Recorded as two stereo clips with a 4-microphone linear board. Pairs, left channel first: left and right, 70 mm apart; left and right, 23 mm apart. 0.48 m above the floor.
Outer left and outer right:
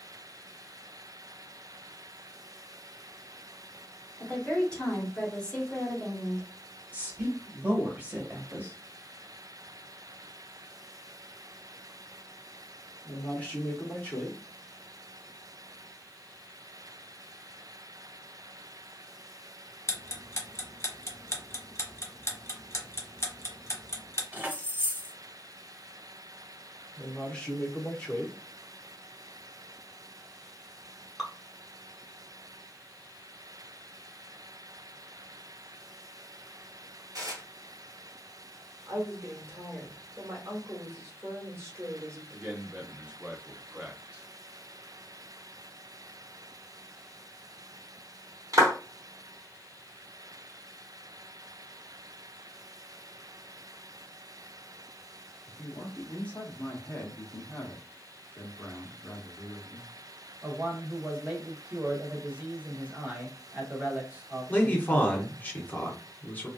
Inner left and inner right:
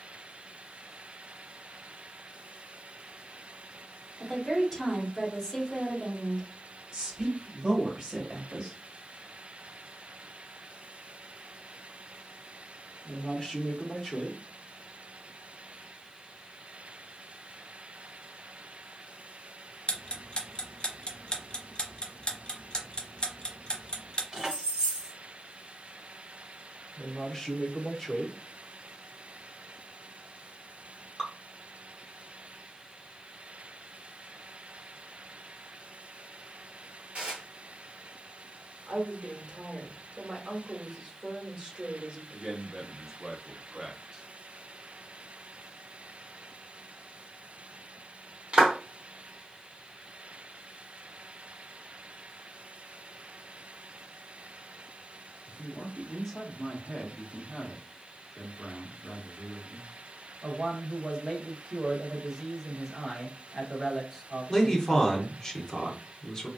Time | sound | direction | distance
4.2 | a woman speaking | 15° left (ahead or behind) | 1.3 m
6.9 | a woman speaking | 25° right (ahead or behind) | 1.3 m
13.1 | a man speaking | 20° left (ahead or behind) | 1.1 m
19.9 | ticking | 40° left (ahead or behind) | 0.7 m
24.3 | keys jangling | 25° right (ahead or behind) | 1.2 m
27.0 | a man speaking | 15° left (ahead or behind) | 0.9 m
31.2 | dripping | 5° right (ahead or behind) | 1.0 m
37.1 | dishes clattering | 60° right (ahead or behind) | 1.3 m
38.9 | a woman speaking | 40° right (ahead or behind) | 1.6 m
42.3 | a man speaking | 20° right (ahead or behind) | 0.9 m
48.5 | a clap | 50° right (ahead or behind) | 1.0 m
55.5 | a man speaking | 20° left (ahead or behind) | 1.0 m
60.4 | a man speaking | 20° right (ahead or behind) | 0.9 m
64.5 | a man speaking | 25° left (ahead or behind) | 0.8 m